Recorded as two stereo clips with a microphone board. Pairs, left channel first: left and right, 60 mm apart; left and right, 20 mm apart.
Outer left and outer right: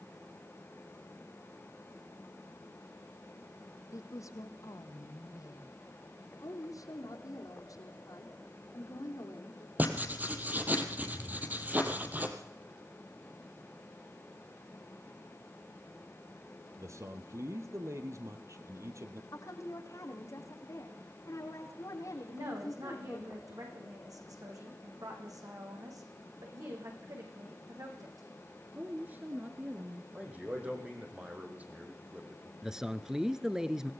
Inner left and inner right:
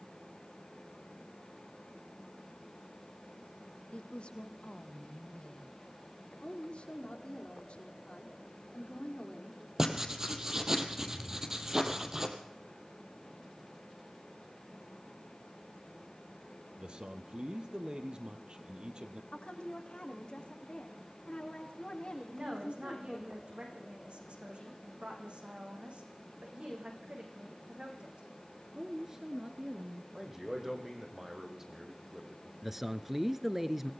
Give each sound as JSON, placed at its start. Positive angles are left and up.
{"t": 3.9, "sound": "a woman speaking", "side_deg": 70, "distance_m": 3.5}
{"t": 6.4, "sound": "a woman speaking", "side_deg": 70, "distance_m": 5.5}
{"t": 9.8, "sound": "writing", "side_deg": -30, "distance_m": 3.0}
{"t": 16.8, "sound": "a man speaking", "side_deg": -55, "distance_m": 2.5}
{"t": 19.3, "sound": "a woman speaking", "side_deg": 55, "distance_m": 5.5}
{"t": 22.3, "sound": "a woman speaking", "side_deg": -75, "distance_m": 8.5}
{"t": 28.8, "sound": "a woman speaking", "side_deg": -30, "distance_m": 1.7}
{"t": 30.1, "sound": "a man speaking", "side_deg": -25, "distance_m": 5.0}
{"t": 32.6, "sound": "a man speaking", "side_deg": -10, "distance_m": 1.3}